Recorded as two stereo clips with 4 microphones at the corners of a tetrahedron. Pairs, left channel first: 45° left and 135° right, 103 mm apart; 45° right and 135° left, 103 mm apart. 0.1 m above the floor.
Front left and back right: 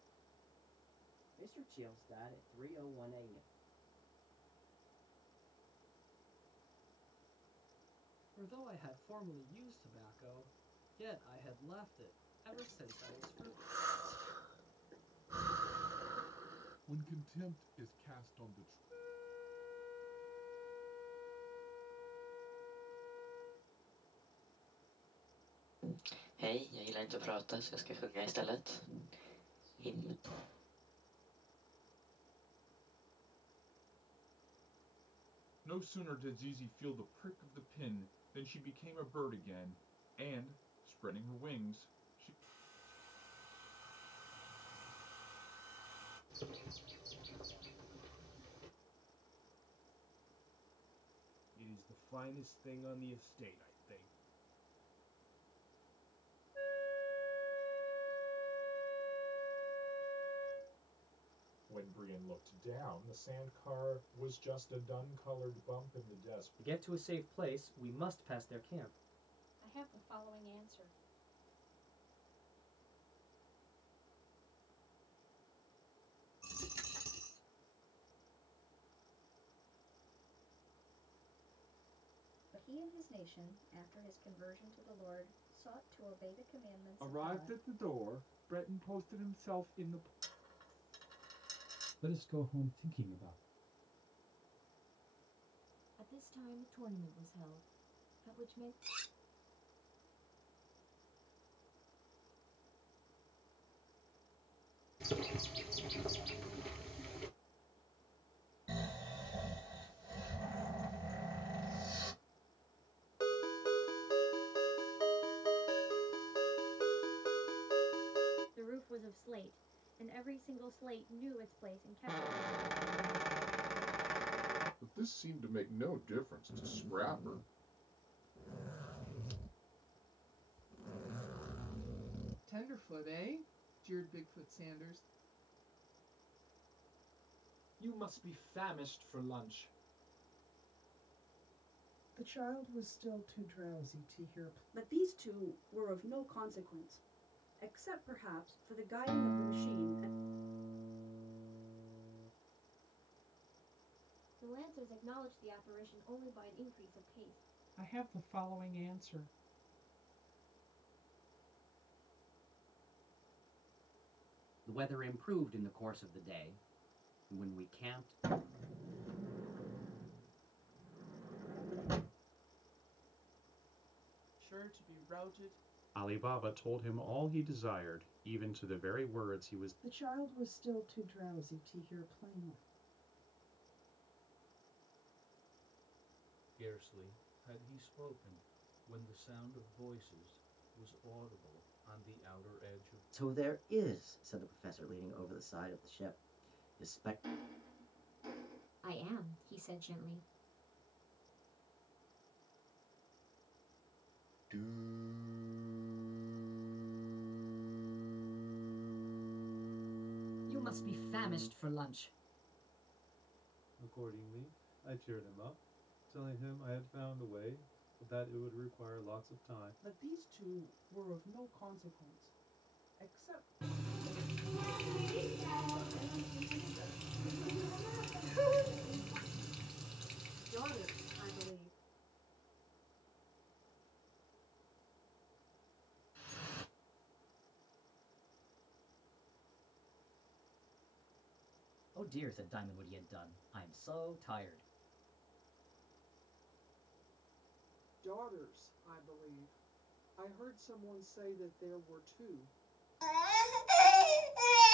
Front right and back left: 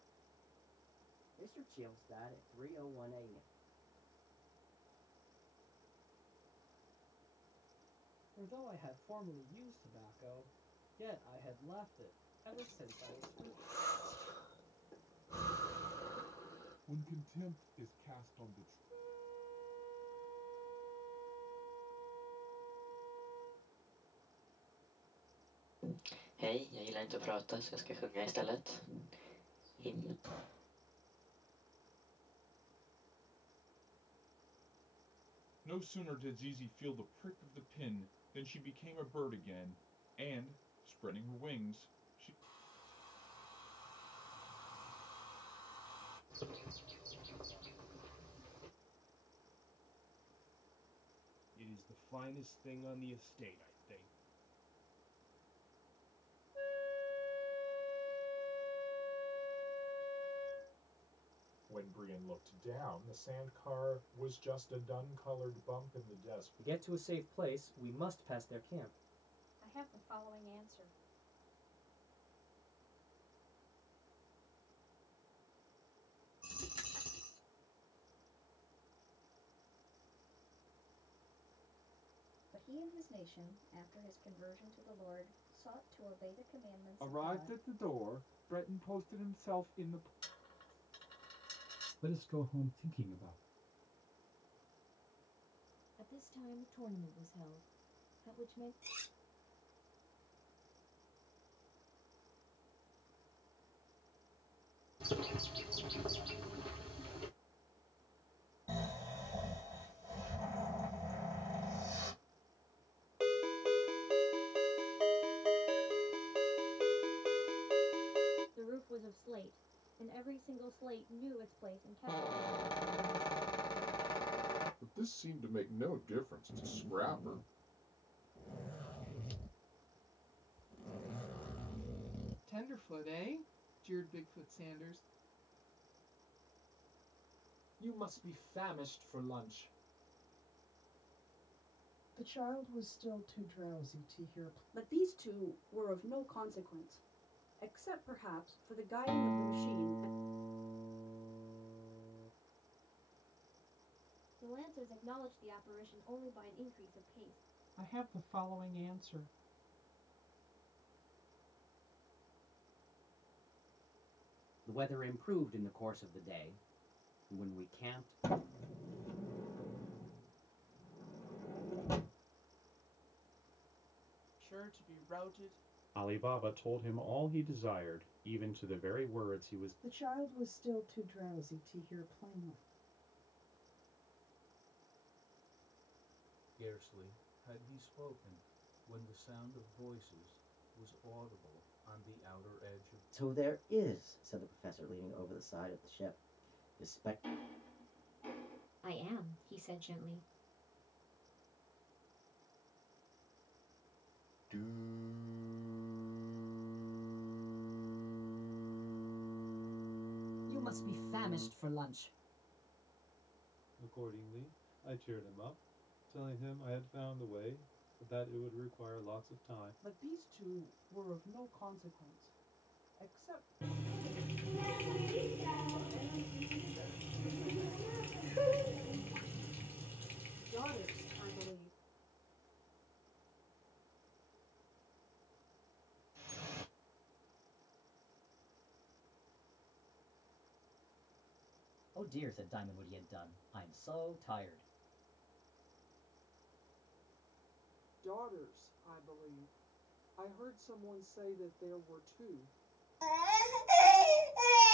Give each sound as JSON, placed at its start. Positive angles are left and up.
{"t": 1.4, "sound": "a man speaking", "azimuth_deg": -175, "distance_m": 2.0}
{"t": 8.4, "sound": "a man speaking", "azimuth_deg": 130, "distance_m": 1.2}
{"t": 12.5, "sound": "breathing", "azimuth_deg": -85, "distance_m": 0.6}
{"t": 16.9, "sound": "a man speaking", "azimuth_deg": 125, "distance_m": 1.2}
{"t": 18.9, "sound": "a flute", "azimuth_deg": 130, "distance_m": 0.5}
{"t": 25.8, "sound": "singing", "azimuth_deg": -175, "distance_m": 1.6}
{"t": 30.2, "sound": "a gunshot", "azimuth_deg": -155, "distance_m": 1.5}
{"t": 35.6, "sound": "a man speaking", "azimuth_deg": 20, "distance_m": 1.1}
{"t": 42.4, "sound": "a hair dryer", "azimuth_deg": -80, "distance_m": 2.0}
{"t": 46.3, "sound": "a bird", "azimuth_deg": 180, "distance_m": 2.0}
{"t": 51.6, "sound": "a man speaking", "azimuth_deg": 25, "distance_m": 1.1}
{"t": 56.5, "sound": "a flute", "azimuth_deg": -25, "distance_m": 0.9}
{"t": 61.7, "sound": "a man speaking", "azimuth_deg": -165, "distance_m": 1.9}
{"t": 66.6, "sound": "a man speaking", "azimuth_deg": 155, "distance_m": 1.3}
{"t": 69.6, "sound": "a woman speaking", "azimuth_deg": -175, "distance_m": 2.0}
{"t": 76.4, "sound": "a dropped coin", "azimuth_deg": 165, "distance_m": 1.6}
{"t": 82.5, "sound": "a woman speaking", "azimuth_deg": 170, "distance_m": 2.5}
{"t": 87.0, "sound": "a man speaking", "azimuth_deg": -95, "distance_m": 1.4}
{"t": 90.2, "sound": "a dropped coin", "azimuth_deg": -80, "distance_m": 1.5}
{"t": 92.0, "sound": "a man speaking", "azimuth_deg": -175, "distance_m": 2.5}
{"t": 96.0, "sound": "a woman speaking", "azimuth_deg": -80, "distance_m": 1.1}
{"t": 98.8, "sound": "cutlery clinking", "azimuth_deg": 155, "distance_m": 0.7}
{"t": 105.0, "sound": "a bird", "azimuth_deg": 135, "distance_m": 1.6}
{"t": 108.7, "sound": "snoring", "azimuth_deg": -175, "distance_m": 2.5}
{"t": 113.2, "sound": "a ringtone", "azimuth_deg": 55, "distance_m": 0.6}
{"t": 118.6, "sound": "a woman speaking", "azimuth_deg": 130, "distance_m": 2.0}
{"t": 122.1, "sound": "a squeak", "azimuth_deg": -50, "distance_m": 0.5}
{"t": 124.8, "sound": "a man speaking", "azimuth_deg": 175, "distance_m": 1.4}
{"t": 126.5, "sound": "a zipper", "azimuth_deg": 5, "distance_m": 1.0}
{"t": 132.5, "sound": "a woman speaking", "azimuth_deg": -125, "distance_m": 2.0}
{"t": 137.8, "sound": "a man speaking", "azimuth_deg": 160, "distance_m": 1.8}
{"t": 142.2, "sound": "a woman speaking", "azimuth_deg": -75, "distance_m": 1.8}
{"t": 144.7, "sound": "a woman speaking", "azimuth_deg": -90, "distance_m": 1.6}
{"t": 149.1, "sound": "a guitar", "azimuth_deg": -155, "distance_m": 0.7}
{"t": 154.4, "sound": "a woman speaking", "azimuth_deg": -170, "distance_m": 1.5}
{"t": 157.8, "sound": "a woman speaking", "azimuth_deg": 140, "distance_m": 2.0}
{"t": 164.7, "sound": "a man speaking", "azimuth_deg": -65, "distance_m": 1.4}
{"t": 168.2, "sound": "a sliding door", "azimuth_deg": -85, "distance_m": 0.7}
{"t": 174.4, "sound": "a woman speaking", "azimuth_deg": -130, "distance_m": 1.5}
{"t": 175.9, "sound": "a man speaking", "azimuth_deg": 135, "distance_m": 1.1}
{"t": 179.8, "sound": "a woman speaking", "azimuth_deg": 170, "distance_m": 1.2}
{"t": 186.6, "sound": "a man speaking", "azimuth_deg": 155, "distance_m": 2.0}
{"t": 193.1, "sound": "a man speaking", "azimuth_deg": -45, "distance_m": 1.3}
{"t": 197.2, "sound": "ticking", "azimuth_deg": -115, "distance_m": 1.1}
{"t": 198.8, "sound": "a woman speaking", "azimuth_deg": -160, "distance_m": 1.3}
{"t": 204.5, "sound": "singing", "azimuth_deg": -170, "distance_m": 2.5}
{"t": 210.5, "sound": "a man speaking", "azimuth_deg": 120, "distance_m": 1.3}
{"t": 213.8, "sound": "a man speaking", "azimuth_deg": -115, "distance_m": 1.6}
{"t": 219.8, "sound": "a woman speaking", "azimuth_deg": 180, "distance_m": 2.5}
{"t": 223.6, "sound": "a running tap", "azimuth_deg": 155, "distance_m": 0.9}
{"t": 230.5, "sound": "a woman speaking", "azimuth_deg": -70, "distance_m": 1.5}
{"t": 236.2, "sound": "dripping", "azimuth_deg": 100, "distance_m": 0.8}
{"t": 241.9, "sound": "a man speaking", "azimuth_deg": -25, "distance_m": 1.3}
{"t": 248.0, "sound": "a woman speaking", "azimuth_deg": 175, "distance_m": 2.0}
{"t": 253.0, "sound": "a baby crying", "azimuth_deg": 120, "distance_m": 1.3}